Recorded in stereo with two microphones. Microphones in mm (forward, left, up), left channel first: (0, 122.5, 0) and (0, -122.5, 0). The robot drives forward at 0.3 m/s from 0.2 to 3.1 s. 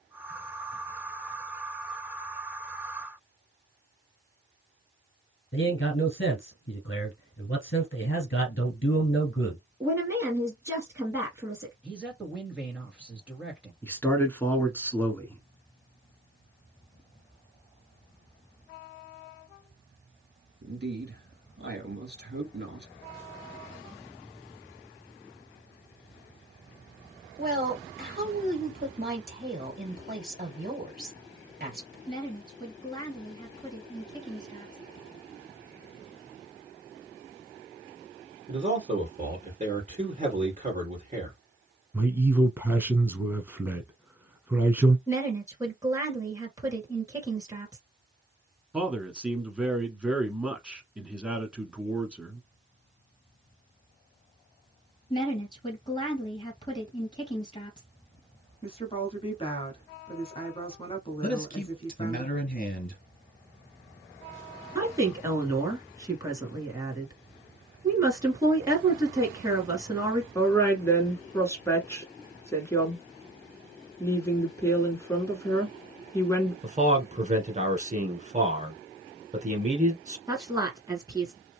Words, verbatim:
They ain't got no sense, he declared, and what sense they has got don't do 'em no good. When a man who's just come back from a sick... He's at the wind vane offices directing. He started forward slowly. Indeed, I almost hope not. Well, how will you put my tail in place of yours? Asked. Metternich would gladly have put it in Kicking's hat. It is also a fault if they are too heavily covered with hair. My evil passions will have fled, for I shall... Metternich would gladly have put it in kicking straps. Father, it seemed, varied very much in his attitude towards her. Metternich would gladly have put it in kicking straps. Mister Balderby bowed, but his eyebrows went up a little. Let us keep as if he the matter in hand. I think, Eleanor, she presently added, we must employ Edward to take care of us in our... All right then, Prospect, said John, leaving the pail in front of her. He went... The fog prevented our seeing far, but the immediate... Such light as peace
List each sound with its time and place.
5.5 s a man speaking: 45° left (ahead or behind), 1.5 m
9.8 s a woman speaking: 10° right (ahead or behind), 1.8 m
11.8 s a man speaking: 5° right (ahead or behind), 2 m
13.8 s a man speaking: 10° left (ahead or behind), 1.4 m
20.6 s a man speaking: 45° right (ahead or behind), 2.5 m
27.4 s a woman speaking: 40° right (ahead or behind), 2.5 m
32.1 s a woman speaking: 15° left (ahead or behind), 2.5 m
38.5 s a man speaking: 35° right (ahead or behind), 2.5 m
41.9 s a man speaking: 10° right (ahead or behind), 1.1 m
45.1 s a woman speaking: 15° right (ahead or behind), 2 m
48.7 s a man speaking: 5° right (ahead or behind), 1.1 m
55.1 s a woman speaking: 15° left (ahead or behind), 2.5 m
58.6 s a woman speaking: 25° left (ahead or behind), 1.4 m
61.2 s a man speaking: 35° left (ahead or behind), 1.9 m
64.8 s a woman speaking: 15° right (ahead or behind), 1.9 m
70.3 s a woman speaking: 10° left (ahead or behind), 1.9 m
76.6 s a man speaking: 30° right (ahead or behind), 1.4 m
80.3 s a woman speaking: 15° right (ahead or behind), 1.8 m